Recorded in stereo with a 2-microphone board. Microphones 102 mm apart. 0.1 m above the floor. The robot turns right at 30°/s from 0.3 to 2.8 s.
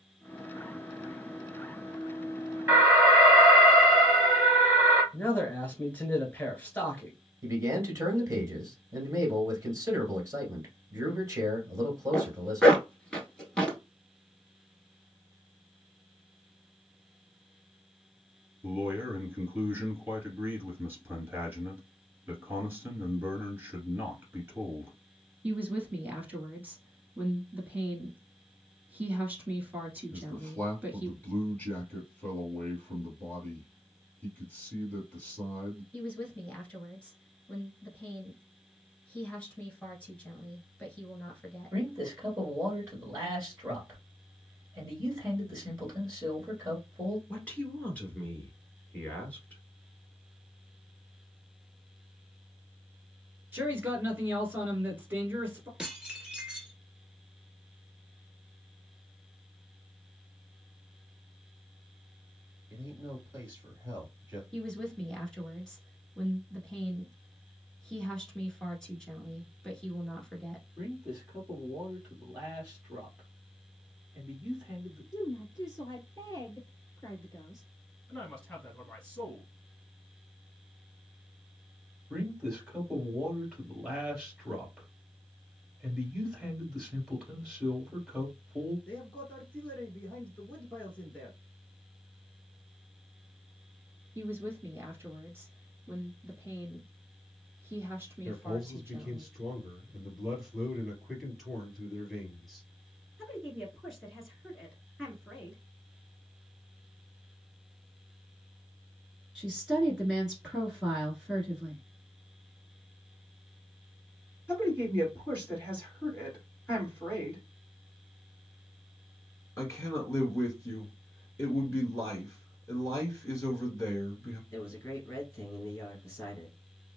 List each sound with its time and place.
2.7 s an alarm: 20° right (ahead or behind), 1.8 m; by 5.0 s 15° right (ahead or behind), 1.8 m
5.1 s a man speaking: 15° left (ahead or behind), 1.1 m
7.4 s a man speaking: 30° right (ahead or behind), 1.5 m
12.1 s a zipper: 10° left (ahead or behind), 1.1 m
18.6 s a man speaking: 20° right (ahead or behind), 1.4 m
25.4 s a woman speaking: 15° right (ahead or behind), 1.1 m
30.1 s a man speaking: 15° left (ahead or behind), 1.9 m
35.9 s a woman speaking: 15° left (ahead or behind), 1.2 m
41.7 s a man speaking: 25° right (ahead or behind), 1.6 m
47.3 s a man speaking: 15° left (ahead or behind), 1.2 m
53.5 s a man speaking: 20° right (ahead or behind), 1.4 m
55.8 s dishes clattering: 10° right (ahead or behind), 1.2 m
62.7 s a man speaking: 15° right (ahead or behind), 1.8 m
64.5 s a woman speaking: 5° left (ahead or behind), 1.2 m
70.8 s a man speaking: 15° right (ahead or behind), 1.5 m
75.1 s a woman speaking: 30° left (ahead or behind), 1.8 m
78.1 s a man speaking: 10° left (ahead or behind), 1.4 m
82.1 s a man speaking: 5° right (ahead or behind), 2.0 m
88.9 s a man speaking: 10° left (ahead or behind), 1.2 m
94.2 s a woman speaking: 25° right (ahead or behind), 1.3 m
98.2 s a man speaking: centre (ahead or behind), 1.9 m
103.2 s a woman speaking: centre (ahead or behind), 1.2 m
109.3 s a woman speaking: 5° right (ahead or behind), 1.1 m
114.5 s a woman speaking: 20° left (ahead or behind), 1.7 m
119.6 s a man speaking: 25° left (ahead or behind), 1.6 m
124.5 s a man speaking: 25° left (ahead or behind), 1.4 m